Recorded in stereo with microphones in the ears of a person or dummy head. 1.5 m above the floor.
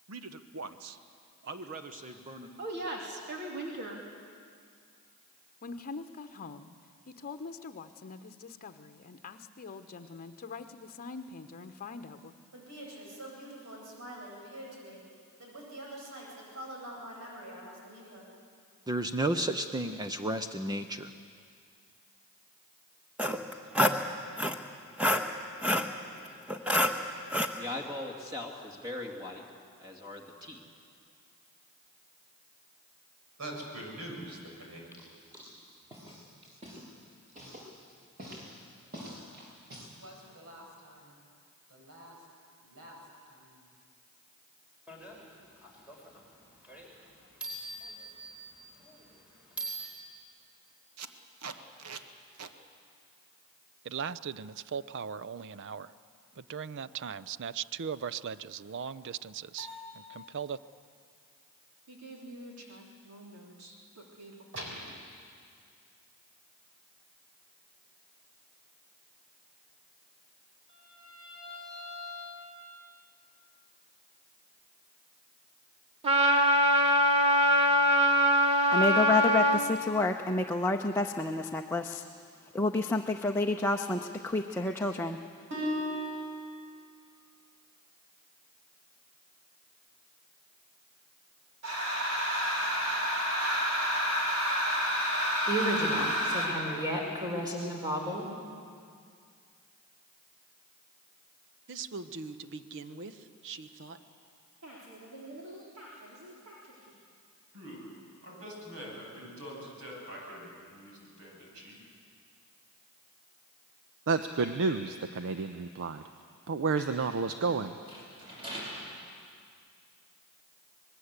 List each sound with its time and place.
0.1 s a man speaking: 70° right (ahead or behind), 1.4 m; by 2.5 s 35° right (ahead or behind), 1.5 m
2.6 s a woman speaking: 65° right (ahead or behind), 3 m
5.6 s a woman speaking: 40° left (ahead or behind), 1.0 m
12.5 s a woman speaking: 90° right, 9.5 m
18.9 s a man speaking: 30° right (ahead or behind), 0.7 m
23.2 s sawing: centre (ahead or behind), 0.9 m
27.6 s a man speaking: 15° right (ahead or behind), 2.5 m
33.4 s a man speaking: 70° right (ahead or behind), 7.5 m
34.9 s footsteps: 5° right (ahead or behind), 6.5 m; by 39.8 s 45° right (ahead or behind), 10.5 m
39.9 s a woman speaking: 65° right (ahead or behind), 8.5 m
44.9 s a bicycle bell: 20° right (ahead or behind), 4.5 m
51.0 s tape being pulled: 70° right (ahead or behind), 1.5 m
53.9 s a man speaking: 55° right (ahead or behind), 0.7 m
59.6 s a bell: 45° right (ahead or behind), 4.5 m
61.9 s a woman speaking: 85° right, 3.5 m
64.5 s a gunshot: 75° right (ahead or behind), 4 m
70.7 s a violin: 10° right (ahead or behind), 8 m
76.0 s a trumpet: 35° right (ahead or behind), 1.0 m
78.7 s a woman speaking: 5° left (ahead or behind), 0.8 m
85.5 s a guitar: 70° right (ahead or behind), 9.5 m
91.6 s breathing: 75° right (ahead or behind), 6 m
95.5 s a woman speaking: 30° right (ahead or behind), 4.5 m
101.7 s a woman speaking: 55° right (ahead or behind), 1.4 m
104.6 s a woman speaking: 85° right, 4 m
107.5 s a man speaking: 65° right (ahead or behind), 9.5 m
114.1 s a man speaking: 65° right (ahead or behind), 0.8 m
117.8 s a rattle: 20° right (ahead or behind), 9 m